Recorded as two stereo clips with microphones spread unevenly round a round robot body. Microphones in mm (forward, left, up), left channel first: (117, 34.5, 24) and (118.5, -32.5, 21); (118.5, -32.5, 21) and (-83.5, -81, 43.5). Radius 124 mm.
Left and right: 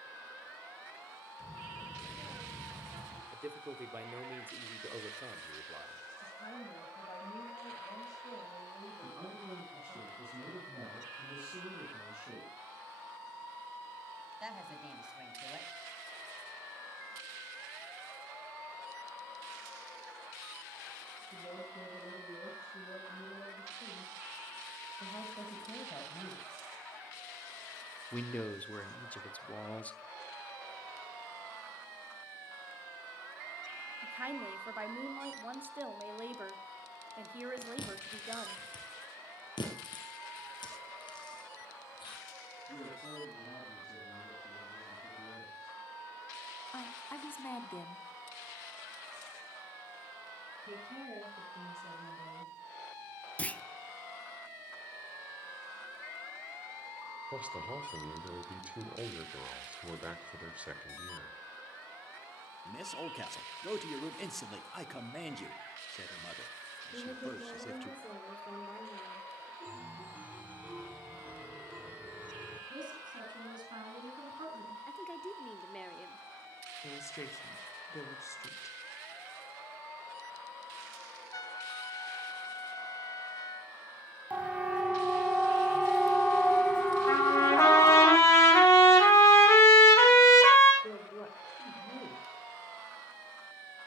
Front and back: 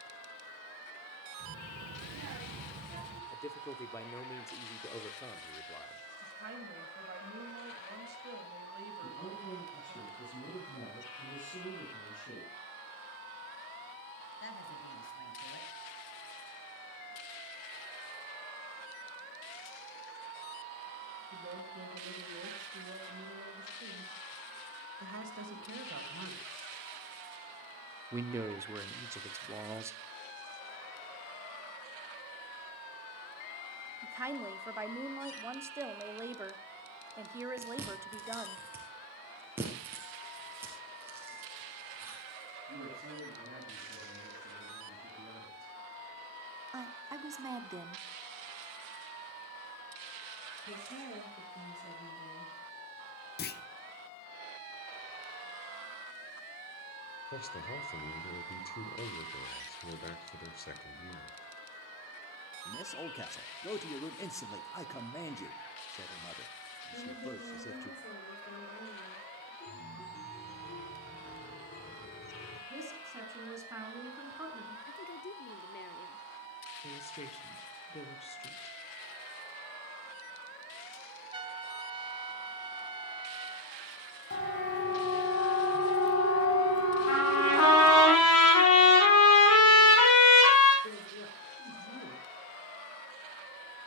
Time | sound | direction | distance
1.4 | a child speaking | 140° left | 1.2 m
3.3 | a man speaking | 50° right | 1.4 m
6.2 | a woman speaking | 140° left | 2.5 m
9.0 | a man speaking | 35° right | 5.5 m
14.4 | a woman speaking | 10° right | 3 m
21.3 | a woman speaking | 150° left | 3 m
25.0 | a woman speaking | 155° left | 3 m
28.1 | a man speaking | 120° left | 0.7 m
34.0 | a woman speaking | 90° right | 0.9 m
37.6 | chewing | 115° left | 3 m
42.7 | a man speaking | 140° left | 3.5 m
46.7 | a woman speaking | 120° left | 0.8 m
50.6 | a woman speaking | 40° right | 9 m
53.4 | a clunk | 25° left | 0.8 m
57.3 | a man speaking | 20° right | 1.3 m
62.6 | a man speaking | 5° left | 1.0 m
66.9 | a woman speaking | 25° left | 1.7 m
69.6 | a chime | 25° right | 1.1 m
72.7 | a woman speaking | 90° right | 5 m
74.9 | a woman speaking | 10° left | 1.0 m
76.8 | a woman speaking | 60° left | 1.2 m
81.3 | a trumpet | 125° left | 0.9 m
84.3 | a siren | 20° right | 3.5 m
87.1 | a trumpet | 45° left | 6.5 m
90.8 | a woman speaking | 35° left | 1.9 m